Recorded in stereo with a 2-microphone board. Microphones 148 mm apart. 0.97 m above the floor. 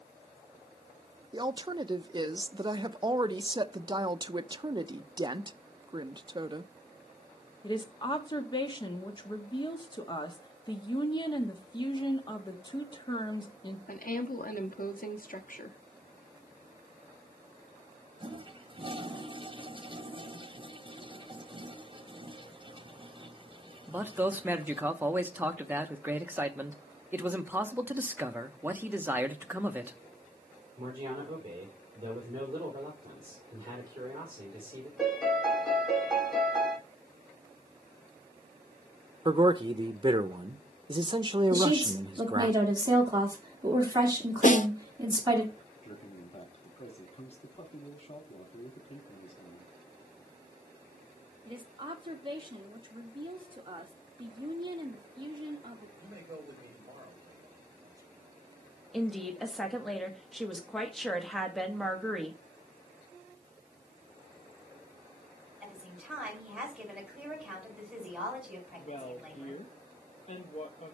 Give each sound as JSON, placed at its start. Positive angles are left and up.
{"t": 1.3, "sound": "a woman speaking", "side_deg": -30, "distance_m": 0.6}
{"t": 7.6, "sound": "a woman speaking", "side_deg": 30, "distance_m": 1.4}
{"t": 13.9, "sound": "a woman speaking", "side_deg": 65, "distance_m": 1.3}
{"t": 18.2, "sound": "a toilet flushing", "side_deg": -35, "distance_m": 0.7}
{"t": 23.9, "sound": "a man speaking", "side_deg": -10, "distance_m": 0.9}
{"t": 30.8, "sound": "a man speaking", "side_deg": -30, "distance_m": 4.0}
{"t": 35.0, "sound": "a piano", "side_deg": -5, "distance_m": 6.5}
{"t": 39.2, "sound": "a man speaking", "side_deg": -30, "distance_m": 0.6}
{"t": 41.5, "sound": "a woman speaking", "side_deg": -25, "distance_m": 2.0}
{"t": 44.4, "sound": "a snare drum", "side_deg": 55, "distance_m": 0.8}
{"t": 45.8, "sound": "a man speaking", "side_deg": 45, "distance_m": 2.0}
{"t": 51.5, "sound": "a woman speaking", "side_deg": -30, "distance_m": 1.7}
{"t": 56.0, "sound": "a man speaking", "side_deg": -25, "distance_m": 5.0}
{"t": 58.9, "sound": "a woman speaking", "side_deg": 0, "distance_m": 1.6}
{"t": 65.6, "sound": "a woman speaking", "side_deg": -5, "distance_m": 7.0}
{"t": 68.8, "sound": "a woman speaking", "side_deg": 50, "distance_m": 1.1}